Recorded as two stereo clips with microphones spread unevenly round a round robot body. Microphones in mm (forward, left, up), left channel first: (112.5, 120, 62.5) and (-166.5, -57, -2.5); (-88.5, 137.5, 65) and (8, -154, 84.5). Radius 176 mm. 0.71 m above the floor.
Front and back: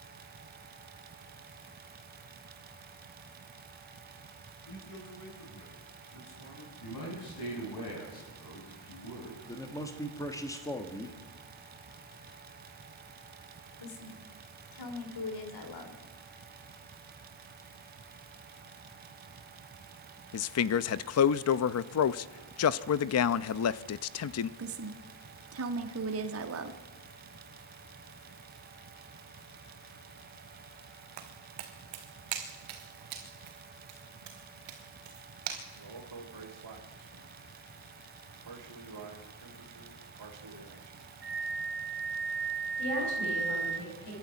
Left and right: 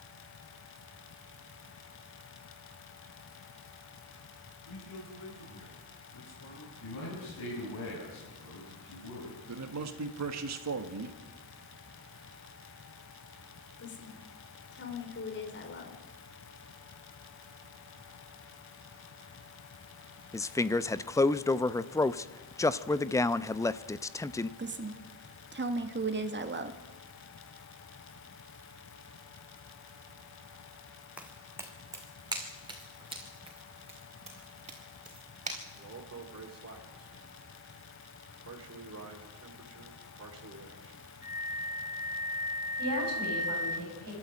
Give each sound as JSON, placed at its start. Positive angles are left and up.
{"t": 4.7, "sound": "a man speaking", "azimuth_deg": 65, "distance_m": 7.0}
{"t": 6.8, "sound": "a man speaking", "azimuth_deg": 65, "distance_m": 5.5}
{"t": 9.5, "sound": "a man speaking", "azimuth_deg": -55, "distance_m": 1.7}
{"t": 13.8, "sound": "a woman speaking", "azimuth_deg": 55, "distance_m": 3.5}
{"t": 20.3, "sound": "a man speaking", "azimuth_deg": 45, "distance_m": 0.6}
{"t": 24.6, "sound": "a woman speaking", "azimuth_deg": -125, "distance_m": 1.7}
{"t": 31.2, "sound": "footsteps", "azimuth_deg": -155, "distance_m": 2.0}
{"t": 35.8, "sound": "a man speaking", "azimuth_deg": -120, "distance_m": 3.5}
{"t": 41.2, "sound": "a flute", "azimuth_deg": 165, "distance_m": 0.6}
{"t": 42.8, "sound": "a woman speaking", "azimuth_deg": -30, "distance_m": 6.5}